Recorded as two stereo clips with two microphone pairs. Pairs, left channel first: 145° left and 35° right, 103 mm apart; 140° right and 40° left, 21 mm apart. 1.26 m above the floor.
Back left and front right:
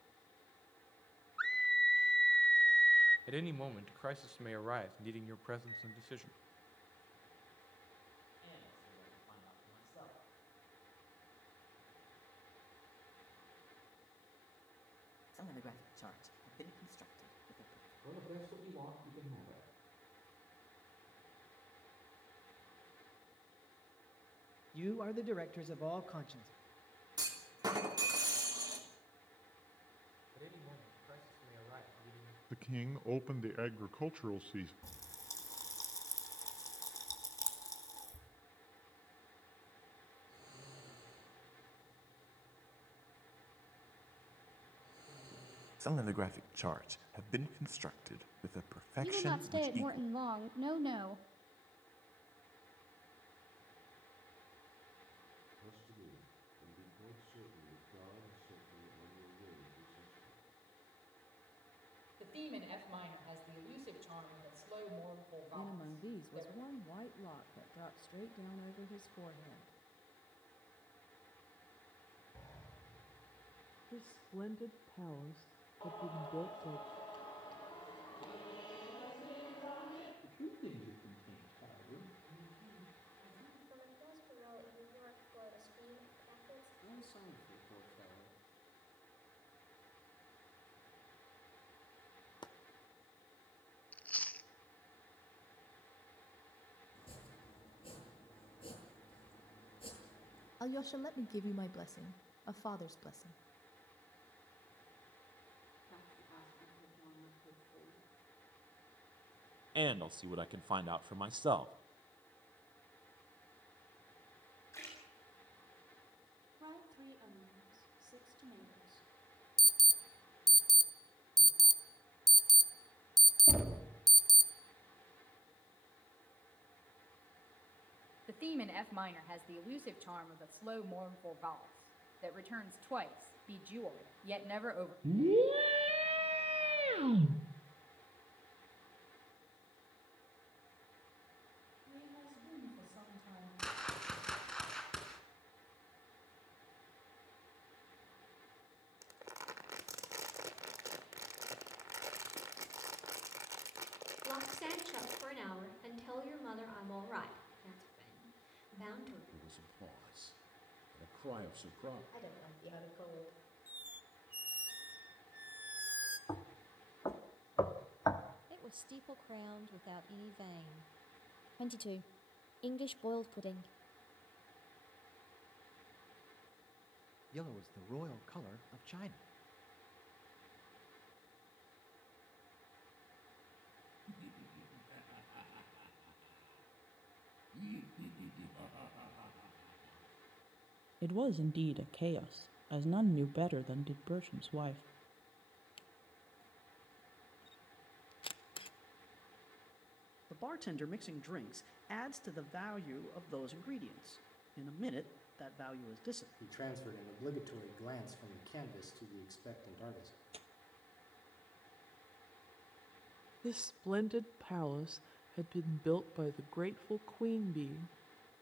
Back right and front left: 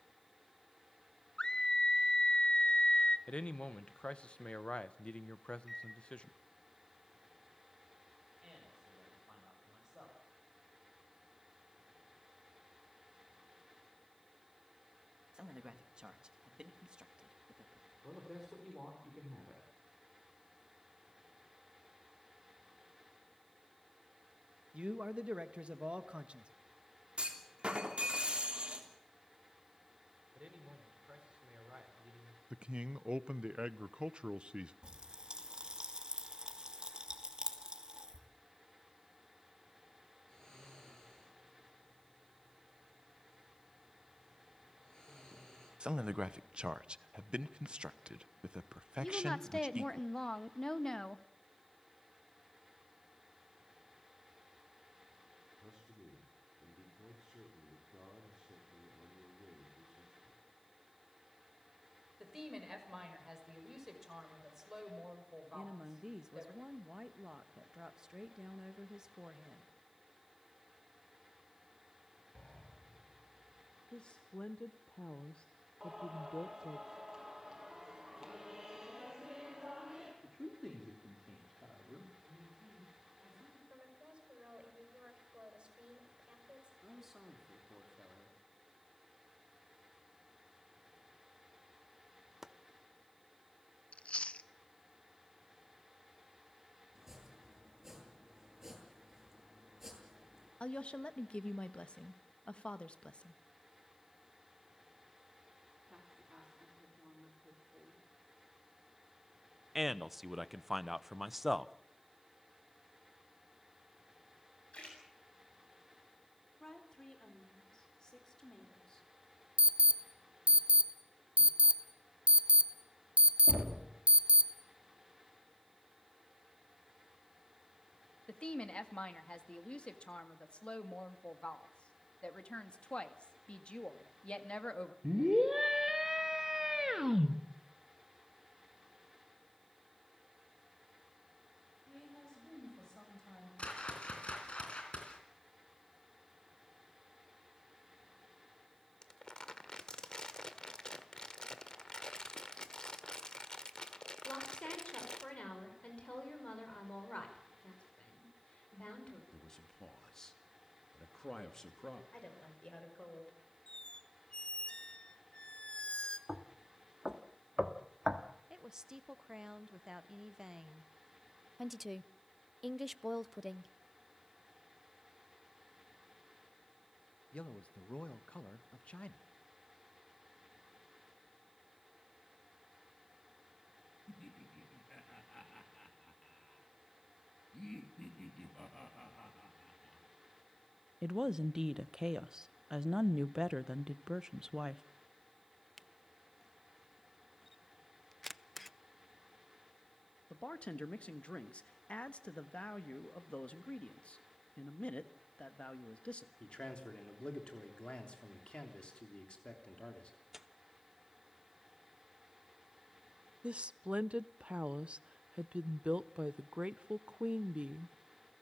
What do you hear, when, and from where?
1.4 s a scream: 140° right, 0.6 m
3.3 s a man speaking: 120° right, 1.0 m
5.7 s a microwave: 145° left, 1.8 m
8.4 s a man speaking: 130° left, 6 m
15.3 s a man speaking: 90° left, 2.5 m
18.0 s a woman speaking: 45° right, 5 m
24.7 s a man speaking: 65° left, 1.3 m
27.2 s a clunk: 15° left, 3.5 m
30.4 s a man speaking: 15° left, 3.5 m
32.5 s a man speaking: 45° left, 0.8 m
34.8 s a pop: 90° left, 2.5 m
40.3 s snoring: 85° right, 9 m
45.8 s a man speaking: 25° left, 0.9 m
49.0 s a woman speaking: 75° right, 1.2 m
55.6 s a man speaking: 40° right, 3.5 m
62.2 s a woman speaking: 30° right, 5.5 m
65.5 s a woman speaking: 105° left, 1.3 m
72.3 s a sliding door: 160° right, 2.5 m
73.9 s a woman speaking: 145° right, 1.0 m
75.8 s singing: 110° left, 5.5 m
80.2 s a man speaking: 145° left, 3.5 m
82.2 s a man speaking: 20° right, 9.5 m
83.7 s a woman speaking: 10° left, 5.5 m
86.8 s a man speaking: 120° left, 3 m
92.4 s chopping: 115° left, 0.9 m
93.9 s chewing: 145° right, 0.6 m
97.0 s chopping: 120° left, 9.5 m
100.6 s a woman speaking: 165° right, 1.1 m
105.9 s a woman speaking: 105° left, 4.5 m
109.8 s a man speaking: 35° right, 0.7 m
114.7 s a splash: 155° right, 8 m
116.6 s a woman speaking: 80° right, 3.5 m
119.6 s an alarm: 60° left, 1.3 m
123.5 s knocking: 45° left, 2.5 m
128.3 s a woman speaking: 110° right, 1.7 m
135.0 s a scream: 25° right, 1.7 m
141.9 s a woman speaking: 80° right, 6 m
143.6 s a whoosh: 135° right, 3.5 m
149.0 s crumpling: 90° right, 1.5 m
154.2 s a woman speaking: 125° right, 6 m
159.3 s a man speaking: 75° right, 2 m
162.1 s a woman speaking: 170° right, 5.5 m
163.7 s a squeak: 110° right, 1.1 m
166.3 s knocking: 95° left, 1.5 m
168.5 s a woman speaking: 10° right, 1.0 m
171.6 s a woman speaking: 125° left, 0.6 m
177.3 s a man speaking: 135° right, 0.9 m
184.1 s laughter: 70° right, 2.5 m
191.0 s a woman speaking: 15° right, 0.6 m
195.8 s a camera shutter: 140° left, 0.5 m
200.3 s a man speaking: 135° right, 1.2 m
206.4 s a man speaking: 165° right, 3.5 m
210.3 s tearing paper: 30° right, 0.9 m
213.4 s a woman speaking: 45° left, 0.5 m